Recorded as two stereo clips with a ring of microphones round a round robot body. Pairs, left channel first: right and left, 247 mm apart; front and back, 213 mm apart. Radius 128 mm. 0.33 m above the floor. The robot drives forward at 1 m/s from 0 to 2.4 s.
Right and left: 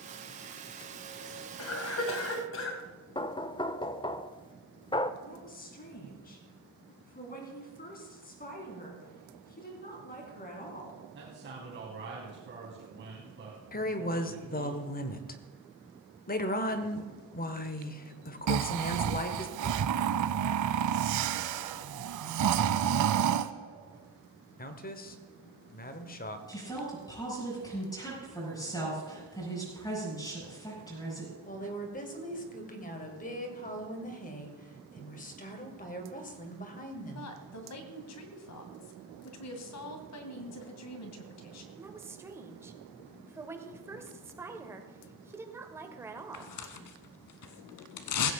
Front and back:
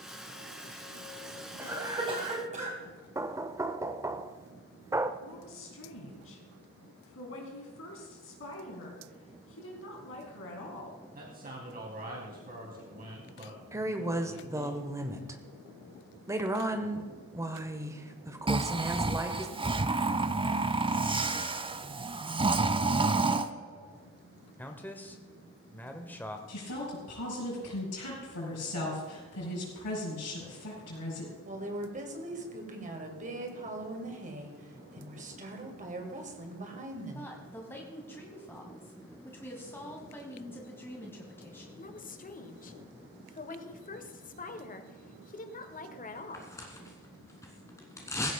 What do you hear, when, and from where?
1.6 s a cough: 100° right, 2 m; by 2.8 s 120° right, 2.5 m
3.1 s knocking: 125° right, 0.6 m
5.2 s a woman speaking: 35° right, 3.5 m
11.1 s a man speaking: 135° left, 3 m
13.7 s a woman speaking: 110° right, 1.2 m
18.5 s snoring: 110° left, 0.7 m
24.6 s a man speaking: 75° right, 1.1 m
26.5 s a woman speaking: 15° right, 6.5 m
31.4 s a woman speaking: 135° right, 2 m
37.1 s a woman speaking: 80° right, 2 m
41.8 s a woman speaking: 15° left, 1.5 m
46.3 s tearing paper: 80° right, 1.2 m